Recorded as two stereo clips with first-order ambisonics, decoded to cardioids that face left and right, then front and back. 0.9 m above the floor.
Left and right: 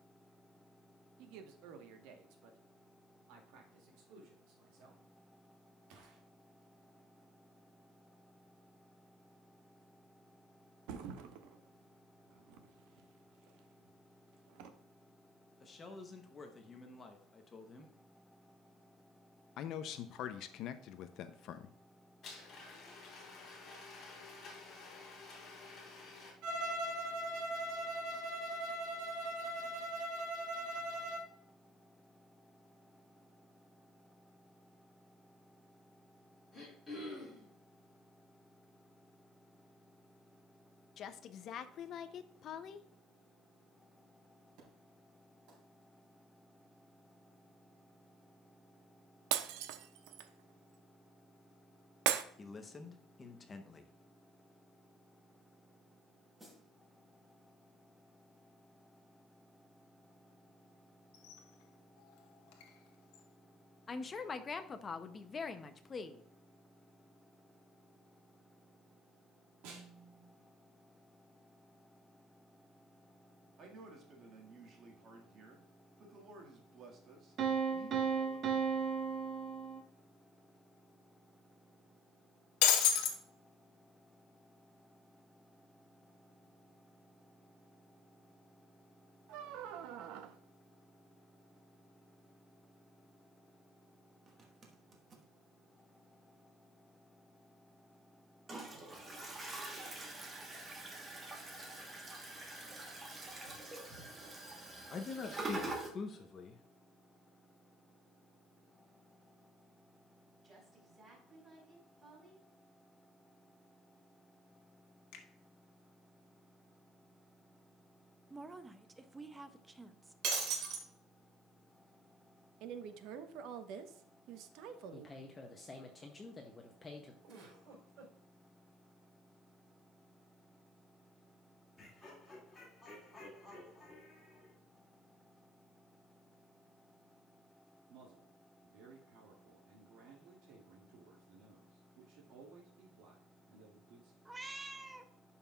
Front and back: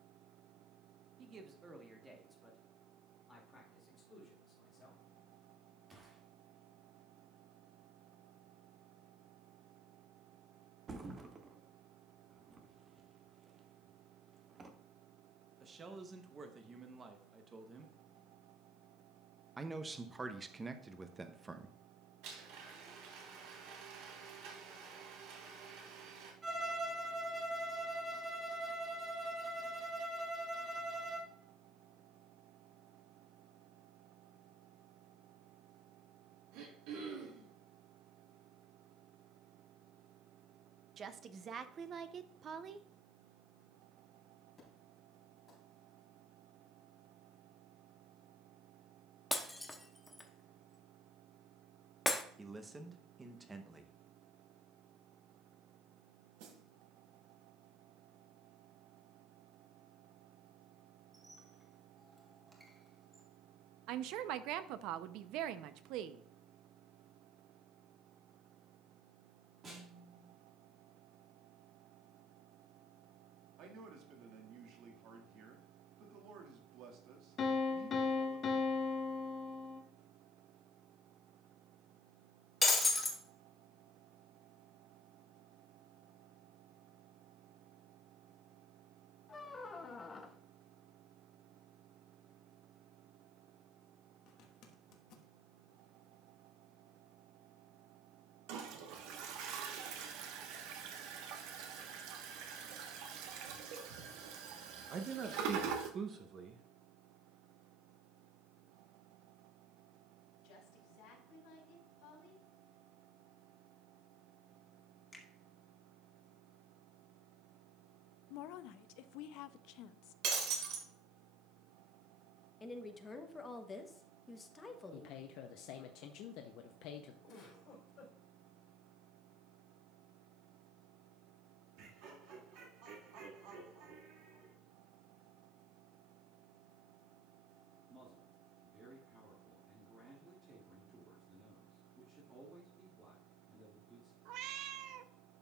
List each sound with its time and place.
1.2 s a man speaking: 125° right, 1.0 m; by 5.0 s 70° right, 3.5 m
5.9 s a gunshot: 105° right, 2 m
10.9 s a thud: 110° right, 0.8 m
15.6 s a man speaking: 135° left, 0.8 m
19.6 s a man speaking: 105° left, 0.6 m
22.2 s a blender: 155° left, 2.5 m
26.4 s a violin: 110° right, 2 m
36.5 s throat clearing: 175° left, 4.5 m
41.0 s a woman speaking: 125° left, 0.5 m
44.6 s an explosion: 70° right, 4 m
49.3 s breaking glass: 85° right, 0.7 m
52.4 s a man speaking: 120° left, 0.7 m
56.4 s a snare drum: 175° right, 1.7 m
61.1 s a squeak: 90° left, 1.2 m
63.9 s a woman speaking: 160° left, 0.6 m
69.6 s a snare drum: 110° right, 2 m
73.6 s a man speaking: 145° right, 1.7 m
77.4 s a piano: 50° right, 1.2 m
82.6 s breaking glass: 75° left, 1.3 m
89.3 s a squeak: 70° right, 0.7 m
94.3 s a zipper: 30° right, 1.2 m
98.5 s a toilet flushing: 165° right, 1.2 m
104.9 s a man speaking: 140° left, 0.7 m
110.4 s a woman speaking: 25° right, 4 m
115.1 s a finger snap: 75° left, 1.4 m
118.3 s a woman speaking: 10° right, 0.6 m
120.2 s breaking glass: 135° right, 1.7 m
122.6 s a woman speaking: 70° right, 0.9 m
124.9 s a man speaking: 15° left, 0.7 m
127.2 s a giggle: 50° right, 4 m
131.8 s laughter: 175° left, 2.5 m
137.9 s a man speaking: 110° right, 2.0 m
144.2 s a cat meowing: 170° right, 0.6 m